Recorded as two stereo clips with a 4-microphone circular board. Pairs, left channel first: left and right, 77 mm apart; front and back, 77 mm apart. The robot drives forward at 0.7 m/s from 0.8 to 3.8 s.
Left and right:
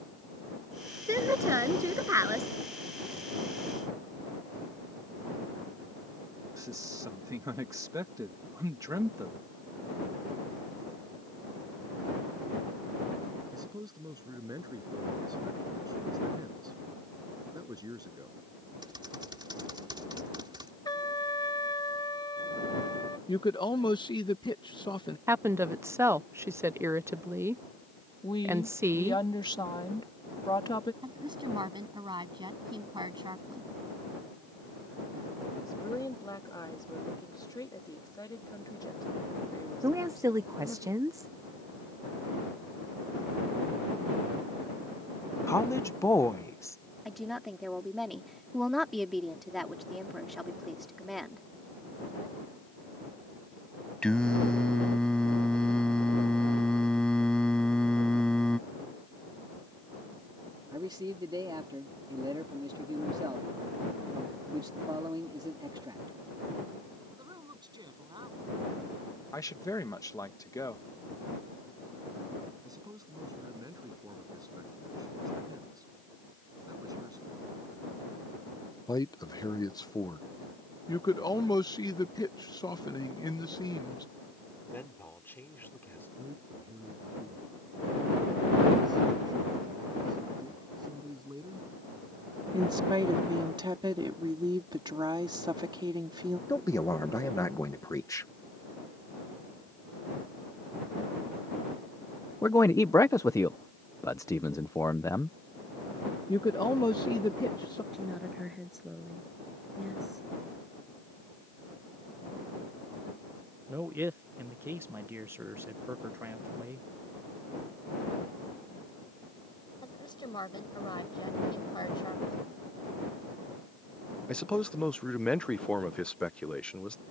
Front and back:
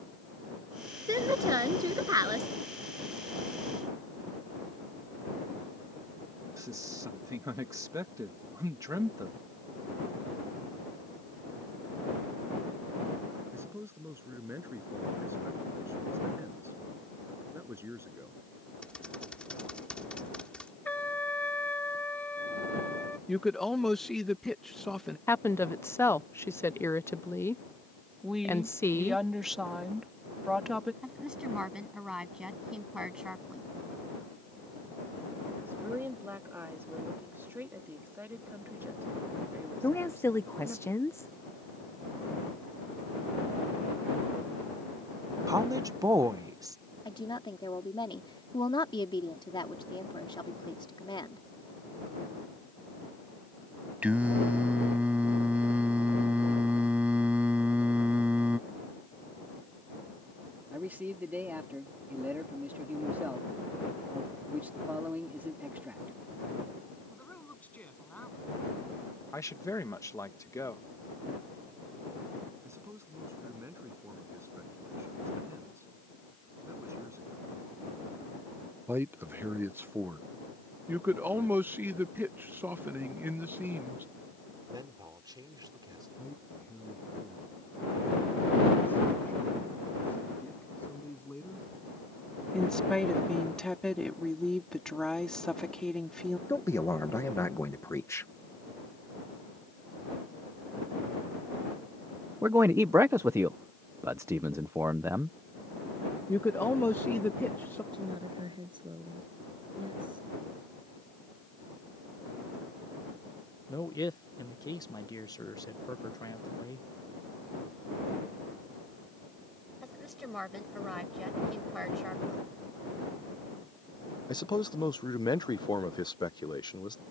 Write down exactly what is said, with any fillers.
Then return to the palace. This is something unexpected, undreamt of. I suppose the most rudimentary form of this speculation was the hens. That was years ago. You could almost see the pitch soften. Happened of itself, she said irritably. We, and see, the undersigned, brought up it. Hasn't Mister Marvin arrived yet? He inquired sharply. His brilliant black eyes were looking straight at the excited country gentleman. Don't ask silly questions. College boys. I do not think there will be many who will not be obedient to that which the Emperor shall be pleased to command. Do. I received the day after a letter from Mister Hume himself, of which the following is an extract. Well, the room looks cheerful now. I should very much like to go. I suppose the most rudimentary form of this speculation was the hens. That was years ago. Fight of Harriet's Ford. You could almost see the pitch softening in the seams. Then Paul changed the cast. Fight of Harriet's Ford. Some days later. In spite of being tepid, it relieved the dry, suffocating feel. Don't be alarmed. I am not going to preach. We're going to eat breakfast with you, Bud Stevens informed them. You could almost see the pitch. She nodded her head slowly. Yes. No if in the case, my dear sir, said Perker triumphantly. Hasn't Mister Marvin arrived yet? He inquired sharply. I suppose the most rudimentary form of his speculation was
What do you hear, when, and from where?
1.1 s a woman speaking: 140° right
6.6 s a man speaking: 135° right
13.5 s a man speaking: 125° right
18.8 s typing on a keyboard: 75° right
20.9 s a trumpet: 70° left
23.3 s a man speaking: 85° left
25.3 s a woman speaking: 45° right
28.2 s a woman speaking: 95° left
31.0 s a woman speaking: 100° right
35.6 s a woman speaking: 120° left
39.8 s a woman speaking: 50° right
45.5 s a woman speaking: 140° left
47.0 s a woman speaking: straight ahead
54.0 s singing: 150° left
60.7 s a man speaking: 115° right
67.1 s a man speaking: 70° right
69.3 s a man speaking: 50° left
72.6 s a man speaking: 125° right
78.9 s a man speaking: 120° left
80.9 s a man speaking: 115° left
84.7 s a man speaking: 150° left
86.2 s a man speaking: 65° right
92.5 s a woman speaking: 80° right
96.5 s a man speaking: 50° left
102.4 s a man speaking: 130° left
106.3 s a man speaking: 60° left
107.9 s a woman speaking: 175° right
113.7 s a man speaking: 35° right
119.8 s a woman speaking: 90° left
124.3 s a man speaking: 15° left